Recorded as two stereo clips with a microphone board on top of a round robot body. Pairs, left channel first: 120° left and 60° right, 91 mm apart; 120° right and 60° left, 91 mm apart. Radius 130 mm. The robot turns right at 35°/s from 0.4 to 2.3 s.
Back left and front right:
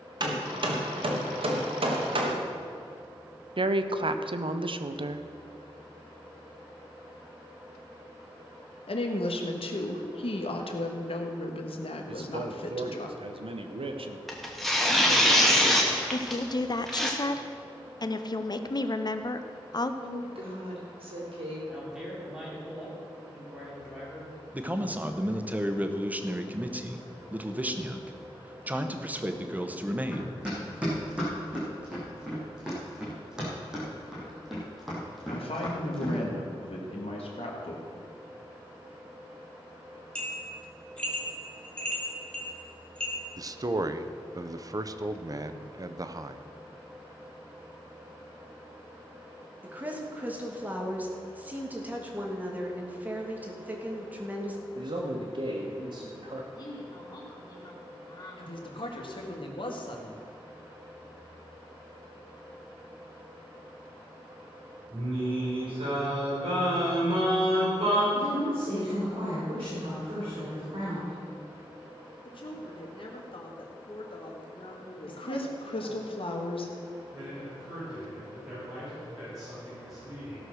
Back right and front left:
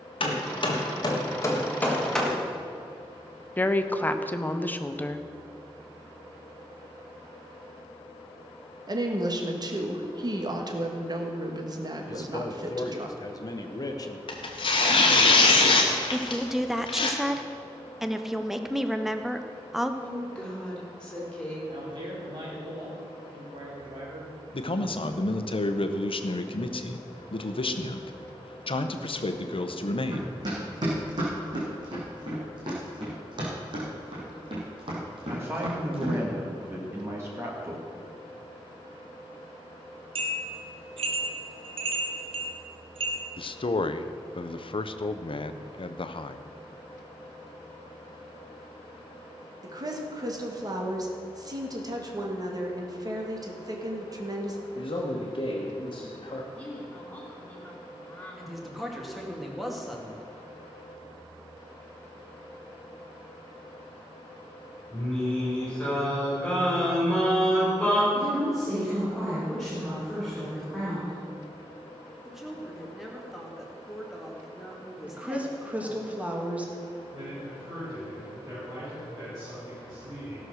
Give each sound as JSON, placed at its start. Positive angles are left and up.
{"t": 0.2, "sound": "hammering", "azimuth_deg": -100, "distance_m": 1.5}
{"t": 3.6, "sound": "a woman speaking", "azimuth_deg": -50, "distance_m": 0.8}
{"t": 8.9, "sound": "a woman speaking", "azimuth_deg": 105, "distance_m": 1.3}
{"t": 12.1, "sound": "a man speaking", "azimuth_deg": -70, "distance_m": 0.9}
{"t": 14.3, "sound": "tearing paper", "azimuth_deg": -150, "distance_m": 0.8}
{"t": 16.1, "sound": "a woman speaking", "azimuth_deg": 145, "distance_m": 0.8}
{"t": 20.0, "sound": "a woman speaking", "azimuth_deg": -40, "distance_m": 4.0}
{"t": 21.7, "sound": "a man speaking", "azimuth_deg": 25, "distance_m": 4.5}
{"t": 24.5, "sound": "a man speaking", "azimuth_deg": -130, "distance_m": 1.0}
{"t": 30.1, "sound": "running footsteps", "azimuth_deg": 15, "distance_m": 5.0}
{"t": 35.3, "sound": "a woman speaking", "azimuth_deg": 125, "distance_m": 1.7}
{"t": 40.1, "sound": "a bell", "azimuth_deg": 40, "distance_m": 1.1}
{"t": 43.4, "sound": "a man speaking", "azimuth_deg": -105, "distance_m": 0.7}
{"t": 49.6, "sound": "a woman speaking", "azimuth_deg": 15, "distance_m": 2.0}
{"t": 54.8, "sound": "a man speaking", "azimuth_deg": -85, "distance_m": 1.3}
{"t": 56.5, "sound": "a woman speaking", "azimuth_deg": 165, "distance_m": 2.5}
{"t": 58.4, "sound": "a man speaking", "azimuth_deg": 150, "distance_m": 1.8}
{"t": 64.9, "sound": "singing", "azimuth_deg": -40, "distance_m": 4.5}
{"t": 68.1, "sound": "a woman speaking", "azimuth_deg": -35, "distance_m": 5.0}
{"t": 72.2, "sound": "a woman speaking", "azimuth_deg": 145, "distance_m": 2.0}
{"t": 75.1, "sound": "a woman speaking", "azimuth_deg": 135, "distance_m": 1.8}
{"t": 77.1, "sound": "a man speaking", "azimuth_deg": 0, "distance_m": 5.0}